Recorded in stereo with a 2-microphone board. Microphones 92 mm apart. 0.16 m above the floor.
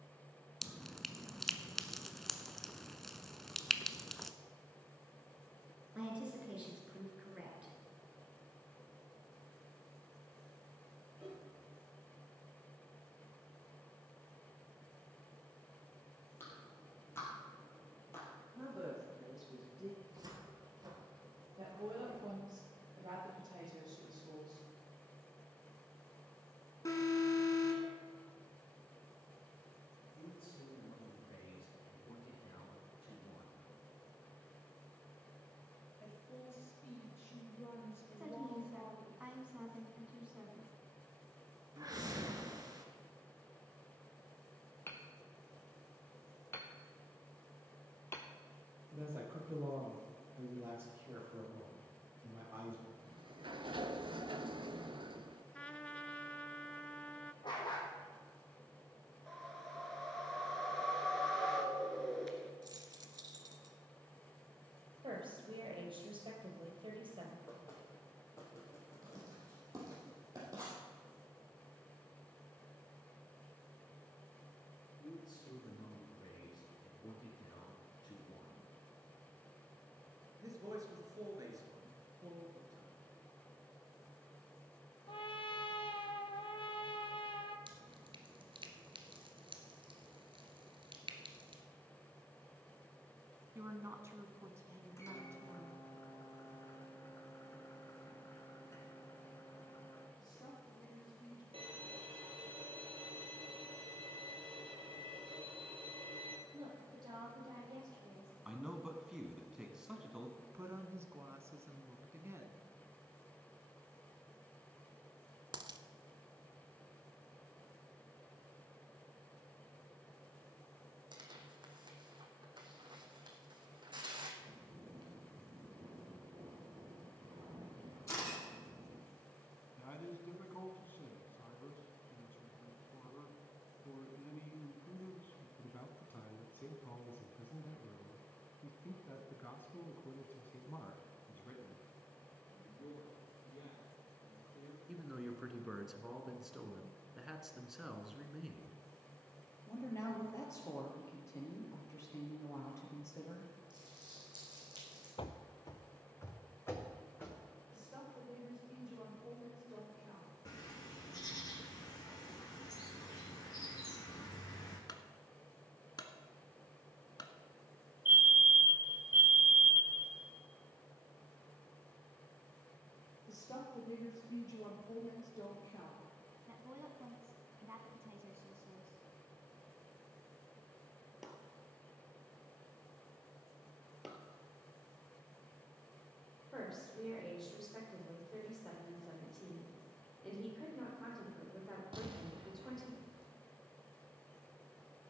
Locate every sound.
0.6 s dripping: 5° left (ahead or behind), 0.8 m
6.0 s a woman speaking: 15° right (ahead or behind), 3 m
11.2 s a piano: 25° right (ahead or behind), 6.5 m
16.4 s a clap: 25° left (ahead or behind), 4 m
18.6 s a woman speaking: 15° right (ahead or behind), 6.5 m
20.0 s a cupboard door: 45° right (ahead or behind), 2 m
21.6 s a woman speaking: 50° right (ahead or behind), 7 m
26.9 s an alarm: 40° left (ahead or behind), 1.9 m
30.1 s a man speaking: 80° left, 6 m
36.0 s a woman speaking: 25° left (ahead or behind), 3.5 m
38.2 s a woman speaking: 15° right (ahead or behind), 1.6 m
41.8 s a whoosh: 45° right (ahead or behind), 1.6 m
44.9 s hammering: 30° left (ahead or behind), 1.3 m
48.9 s a man speaking: 25° right (ahead or behind), 4.5 m
53.0 s a sliding door: 65° right (ahead or behind), 0.6 m
55.5 s a trumpet: 15° left (ahead or behind), 0.5 m
57.4 s a dog barking: 55° left (ahead or behind), 3.5 m
59.3 s a whoosh: 5° left (ahead or behind), 1.8 m
62.6 s keys jangling: 45° right (ahead or behind), 1.0 m
65.0 s a woman speaking: 65° right (ahead or behind), 3.5 m
67.5 s knocking: 30° left (ahead or behind), 4 m
69.0 s writing: 35° right (ahead or behind), 4 m
75.0 s a man speaking: 45° left (ahead or behind), 4 m
80.4 s a man speaking: 40° right (ahead or behind), 3 m
85.1 s a trumpet: 70° left (ahead or behind), 0.9 m
87.7 s dripping: 65° right (ahead or behind), 1.3 m
93.5 s a woman speaking: 30° right (ahead or behind), 1.5 m
95.0 s a microwave: 35° left (ahead or behind), 1.9 m
100.2 s a woman speaking: 45° left (ahead or behind), 4.5 m
101.5 s a violin: 75° right (ahead or behind), 1.8 m
106.5 s a woman speaking: 45° right (ahead or behind), 6.5 m
108.5 s a man speaking: 5° right (ahead or behind), 1.3 m
110.4 s a woman speaking: 30° right (ahead or behind), 1.2 m
115.5 s a dropped coin: 55° right (ahead or behind), 0.6 m
121.1 s tearing paper: 55° right (ahead or behind), 1.7 m
124.4 s snoring: 50° right (ahead or behind), 2 m
128.1 s a camera shutter: 30° left (ahead or behind), 4.5 m
129.8 s a man speaking: 20° left (ahead or behind), 1.3 m
135.6 s a man speaking: 25° left (ahead or behind), 1.0 m
142.5 s a man speaking: 80° left, 6 m
144.9 s a man speaking: 5° right (ahead or behind), 1.5 m
149.7 s a woman speaking: 30° left (ahead or behind), 3.5 m
153.7 s crumpling: 50° right (ahead or behind), 3.5 m
155.2 s running footsteps: 70° left (ahead or behind), 0.8 m; by 157.4 s 20° left (ahead or behind), 4 m
157.7 s a woman speaking: 10° right (ahead or behind), 7 m
160.4 s a bird: 45° left (ahead or behind), 2.5 m
164.9 s a clunk: 50° left (ahead or behind), 1.0 m
168.1 s a fire alarm: 20° right (ahead or behind), 2.5 m
173.3 s a woman speaking: 40° left (ahead or behind), 3.5 m
176.5 s a woman speaking: 25° right (ahead or behind), 1.1 m
181.2 s chopping: centre (ahead or behind), 2 m
186.5 s a woman speaking: 5° left (ahead or behind), 5.5 m
191.9 s an explosion: 65° right (ahead or behind), 1.2 m